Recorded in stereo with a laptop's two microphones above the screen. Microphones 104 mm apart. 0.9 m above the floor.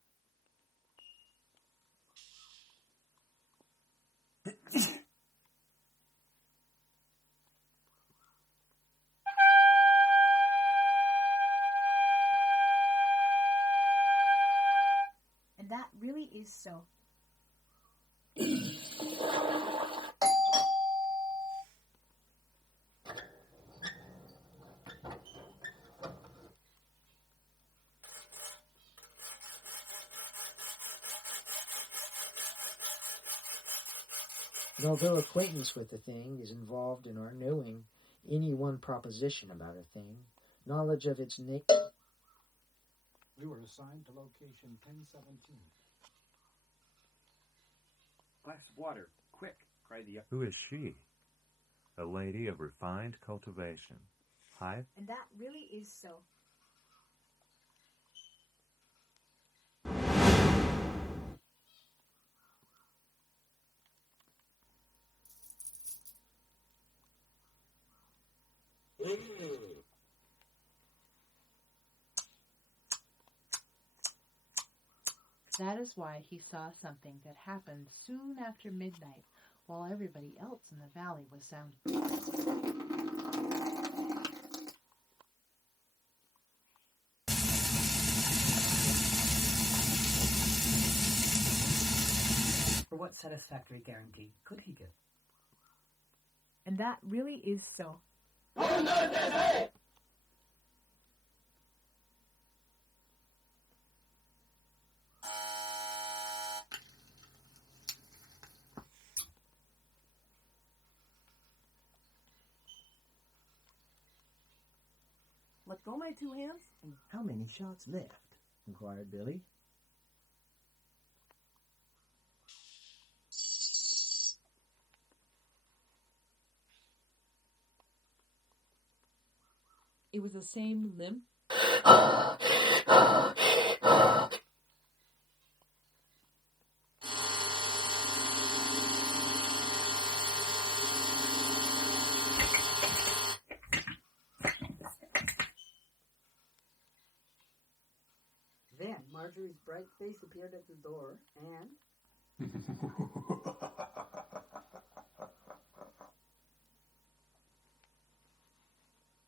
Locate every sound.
4.5 s a sneeze: 30° left (ahead or behind), 0.6 m
9.3 s a trumpet: 20° right (ahead or behind), 1.1 m
15.6 s a woman speaking: 30° right (ahead or behind), 1.3 m
18.4 s a toilet flushing: 60° right (ahead or behind), 0.7 m
20.2 s a doorbell: 35° right (ahead or behind), 0.9 m
23.1 s a squeak: 50° right (ahead or behind), 0.9 m
28.0 s sawing: 20° right (ahead or behind), 1.4 m
34.8 s a man speaking: 50° left (ahead or behind), 1.1 m
41.7 s a cowbell: 45° left (ahead or behind), 0.5 m
43.4 s a man speaking: 45° right (ahead or behind), 1.8 m
48.4 s a man speaking: 20° left (ahead or behind), 0.8 m
50.3 s a man speaking: 25° right (ahead or behind), 0.5 m
55.0 s a woman speaking: 30° left (ahead or behind), 1.4 m
59.9 s a whoosh: 5° left (ahead or behind), 0.6 m
65.2 s a dropped coin: 35° right (ahead or behind), 2 m
69.0 s a blender: 80° left, 0.8 m
72.2 s ticking: 25° right (ahead or behind), 0.6 m
75.6 s a woman speaking: 10° right (ahead or behind), 0.7 m
81.8 s a splash: 35° right (ahead or behind), 1.4 m
87.3 s frying: centre (ahead or behind), 0.9 m
92.9 s a man speaking: 25° right (ahead or behind), 1.9 m
96.7 s a woman speaking: 20° right (ahead or behind), 0.8 m
98.6 s a shout: 5° left (ahead or behind), 0.6 m
105.2 s a buzzer: 55° right (ahead or behind), 1.5 m
106.7 s tearing paper: 40° right (ahead or behind), 1.1 m
109.2 s scissors: 20° right (ahead or behind), 1.8 m
115.7 s a woman speaking: 25° left (ahead or behind), 0.8 m
117.1 s a man speaking: 30° right (ahead or behind), 0.6 m
123.3 s a rattle: 65° right (ahead or behind), 1.4 m
130.1 s a woman speaking: 60° right (ahead or behind), 0.7 m
131.5 s breathing: 50° right (ahead or behind), 0.8 m
137.0 s a drill: 65° right (ahead or behind), 1.8 m
142.3 s a pop: 25° right (ahead or behind), 1.3 m
148.7 s a man speaking: 35° left (ahead or behind), 1.4 m
152.4 s laughter: 10° left (ahead or behind), 0.7 m